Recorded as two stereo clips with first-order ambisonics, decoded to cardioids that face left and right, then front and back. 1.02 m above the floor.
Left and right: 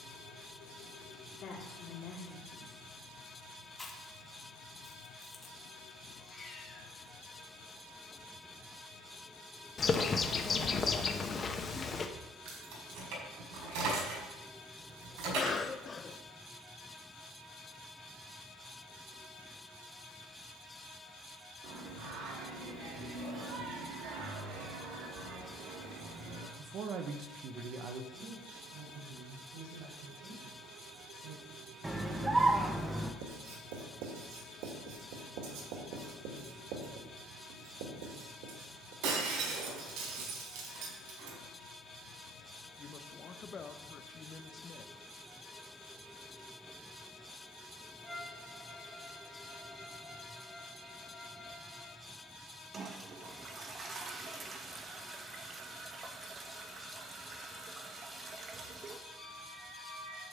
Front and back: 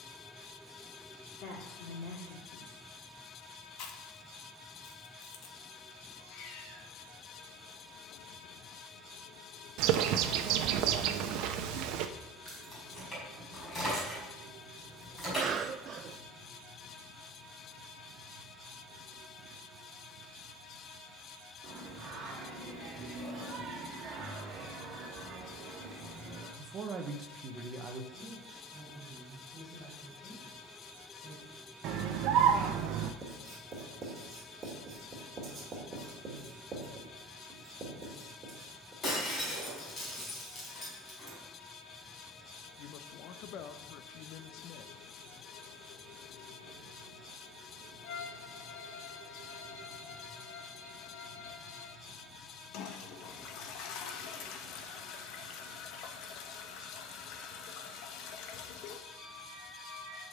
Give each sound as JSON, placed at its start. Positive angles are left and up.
{"t": 1.4, "sound": "a woman speaking", "azimuth_deg": 40, "distance_m": 3.0}
{"t": 3.8, "sound": "chewing", "azimuth_deg": 10, "distance_m": 1.3}
{"t": 6.2, "sound": "a cat meowing", "azimuth_deg": 15, "distance_m": 3.0}
{"t": 9.8, "sound": "a bird", "azimuth_deg": 155, "distance_m": 0.8}
{"t": 12.4, "sound": "keys jangling", "azimuth_deg": -80, "distance_m": 4.5}
{"t": 15.2, "sound": "a cough", "azimuth_deg": 145, "distance_m": 0.6}
{"t": 21.6, "sound": "singing", "azimuth_deg": -125, "distance_m": 2.0}
{"t": 26.6, "sound": "a man speaking", "azimuth_deg": -125, "distance_m": 1.1}
{"t": 28.1, "sound": "a woman speaking", "azimuth_deg": -75, "distance_m": 5.5}
{"t": 31.8, "sound": "a scream", "azimuth_deg": -170, "distance_m": 1.0}
{"t": 33.2, "sound": "writing", "azimuth_deg": -105, "distance_m": 3.0}
{"t": 39.0, "sound": "breaking glass", "azimuth_deg": -70, "distance_m": 3.5}
{"t": 42.8, "sound": "a man speaking", "azimuth_deg": 30, "distance_m": 0.7}
{"t": 48.0, "sound": "a violin", "azimuth_deg": 10, "distance_m": 1.2}
{"t": 52.7, "sound": "a toilet flushing", "azimuth_deg": -20, "distance_m": 1.0}
{"t": 59.1, "sound": "a squeak", "azimuth_deg": -75, "distance_m": 6.5}